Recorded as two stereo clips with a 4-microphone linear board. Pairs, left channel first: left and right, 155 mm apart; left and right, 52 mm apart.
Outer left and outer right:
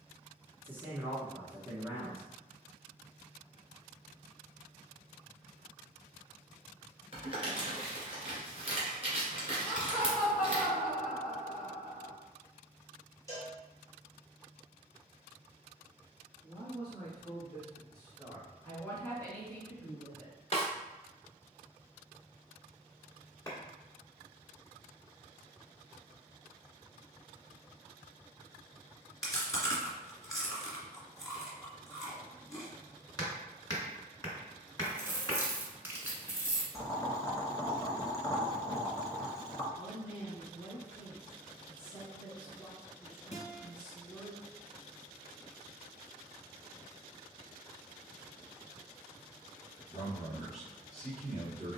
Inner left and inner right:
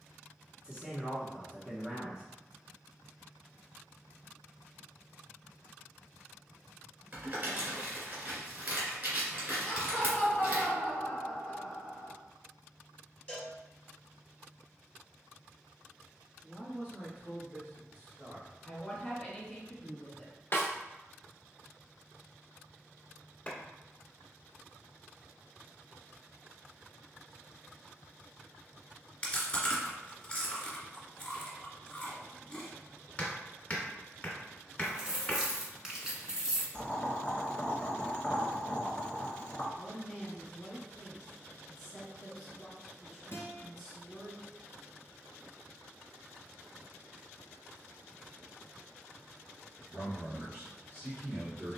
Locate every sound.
0.6 s a man speaking: 15° right (ahead or behind), 1.0 m
7.1 s crumpling: 35° right (ahead or behind), 2.0 m
9.6 s laughter: 5° right (ahead or behind), 1.5 m
13.3 s a cowbell: 20° left (ahead or behind), 1.6 m
16.4 s a man speaking: 30° right (ahead or behind), 1.5 m
18.6 s a woman speaking: 10° left (ahead or behind), 1.6 m
20.5 s a snare drum: 40° left (ahead or behind), 1.0 m
23.5 s a clap: 20° left (ahead or behind), 1.5 m
29.2 s chewing: 20° left (ahead or behind), 1.7 m
33.2 s hammering: 25° left (ahead or behind), 1.5 m
34.8 s keys jangling: 15° right (ahead or behind), 1.1 m
36.7 s boiling: 20° left (ahead or behind), 0.9 m
39.8 s a woman speaking: 5° right (ahead or behind), 1.8 m
43.3 s a guitar: 45° left (ahead or behind), 1.4 m
49.9 s a man speaking: 40° right (ahead or behind), 1.9 m